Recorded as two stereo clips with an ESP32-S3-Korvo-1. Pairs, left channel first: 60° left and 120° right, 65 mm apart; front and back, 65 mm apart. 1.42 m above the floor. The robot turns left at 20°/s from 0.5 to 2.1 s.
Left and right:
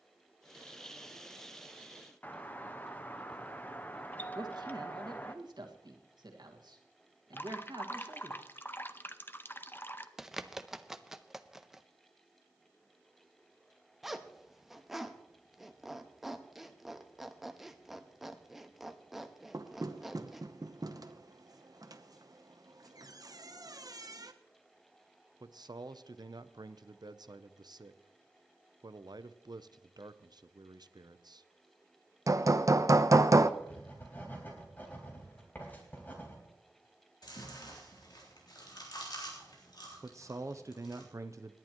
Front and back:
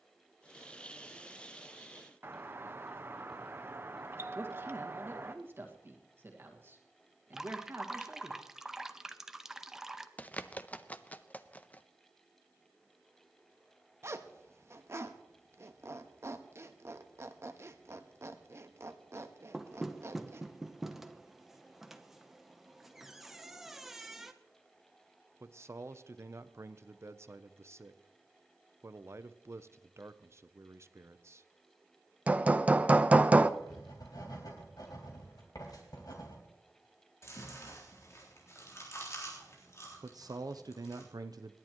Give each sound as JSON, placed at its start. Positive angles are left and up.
{"t": 2.2, "sound": "a doorbell", "azimuth_deg": 125, "distance_m": 0.7}
{"t": 4.3, "sound": "a man speaking", "azimuth_deg": -125, "distance_m": 1.8}
{"t": 7.3, "sound": "dripping", "azimuth_deg": 100, "distance_m": 0.6}
{"t": 10.2, "sound": "a bird", "azimuth_deg": -40, "distance_m": 0.6}
{"t": 14.0, "sound": "a zipper", "azimuth_deg": 155, "distance_m": 0.9}
{"t": 19.5, "sound": "knocking", "azimuth_deg": -95, "distance_m": 0.8}
{"t": 25.4, "sound": "a man speaking", "azimuth_deg": -130, "distance_m": 0.6}
{"t": 32.3, "sound": "hammering", "azimuth_deg": -115, "distance_m": 0.6}
{"t": 33.6, "sound": "writing", "azimuth_deg": 0, "distance_m": 3.0}
{"t": 37.2, "sound": "chewing", "azimuth_deg": 45, "distance_m": 3.5}
{"t": 40.0, "sound": "a man speaking", "azimuth_deg": -160, "distance_m": 0.6}